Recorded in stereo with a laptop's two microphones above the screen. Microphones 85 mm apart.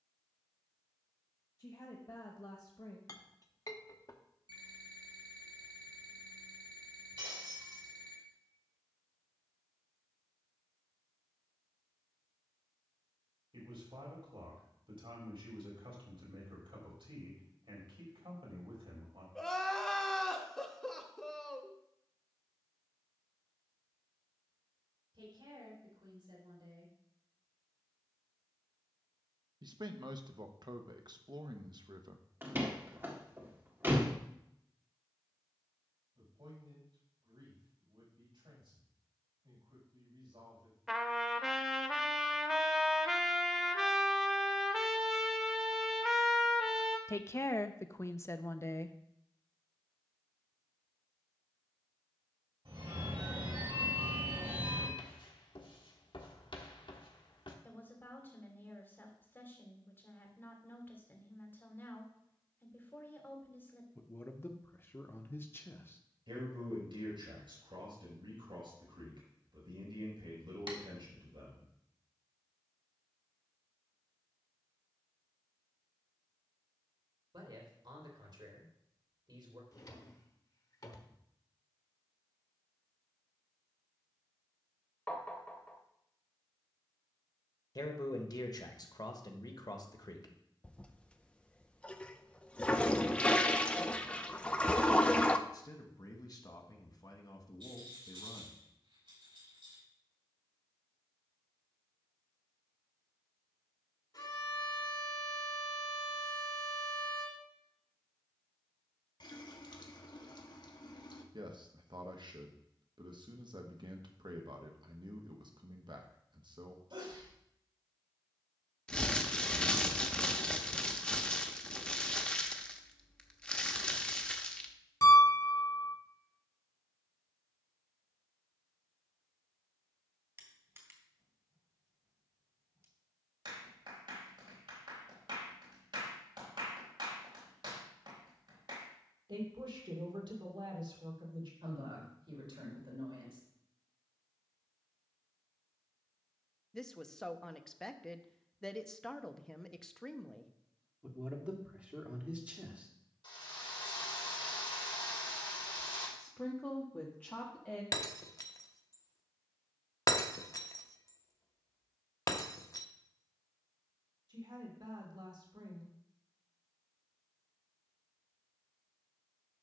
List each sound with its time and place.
1.6 s a woman speaking: 50° left (ahead or behind), 1.0 m
3.1 s a clink: 45° left (ahead or behind), 1.0 m
4.5 s an alarm clock: 65° right (ahead or behind), 4 m
7.2 s breaking glass: 85° right, 4.5 m
13.5 s a man speaking: 85° right, 4 m
19.4 s crying: 5° left (ahead or behind), 0.9 m
25.1 s a woman speaking: 70° right (ahead or behind), 4.5 m
29.6 s a man speaking: 55° right (ahead or behind), 0.9 m
32.4 s a door slam: 25° right (ahead or behind), 1.7 m
36.1 s a man speaking: 75° right (ahead or behind), 4.5 m
40.9 s a trumpet: 5° right (ahead or behind), 0.8 m
47.1 s a woman speaking: 35° left (ahead or behind), 0.7 m
52.6 s a phone ringing: 80° right, 2.5 m
55.0 s writing: 75° left (ahead or behind), 1.2 m
57.6 s a woman speaking: 25° left (ahead or behind), 3 m
64.0 s a man speaking: 25° left (ahead or behind), 0.8 m
66.3 s a man speaking: 75° right (ahead or behind), 6 m
70.7 s tapping: 70° right (ahead or behind), 1.5 m
77.3 s a man speaking: 55° right (ahead or behind), 3 m
79.7 s a drawer: 50° left (ahead or behind), 1.0 m
85.1 s tapping: 20° left (ahead or behind), 1.7 m
87.8 s a man speaking: 50° left (ahead or behind), 1.1 m
90.6 s a toilet flushing: 15° left (ahead or behind), 0.6 m
95.5 s a man speaking: 50° left (ahead or behind), 1.2 m
97.6 s a rattle: 90° right, 4.5 m
104.1 s a violin: 55° left (ahead or behind), 4 m
109.2 s a running tap: 60° left (ahead or behind), 1.2 m
111.3 s a man speaking: 60° right (ahead or behind), 1.1 m
116.9 s a sneeze: 70° right (ahead or behind), 3.5 m
118.9 s crumpling: 10° left (ahead or behind), 0.6 m
125.0 s a piano: 40° left (ahead or behind), 2 m
130.4 s crushing: 30° right (ahead or behind), 2.5 m
133.4 s a clap: 70° right (ahead or behind), 3.5 m
139.3 s a woman speaking: 65° right (ahead or behind), 2.5 m
141.6 s a woman speaking: 70° right (ahead or behind), 4 m
146.7 s a woman speaking: 5° left (ahead or behind), 0.9 m
151.0 s a man speaking: 15° right (ahead or behind), 2 m
153.2 s a drill: 75° left (ahead or behind), 3.5 m
156.2 s a woman speaking: 20° left (ahead or behind), 1.4 m
157.9 s breaking glass: 45° left (ahead or behind), 0.6 m
164.3 s a woman speaking: 60° right (ahead or behind), 3 m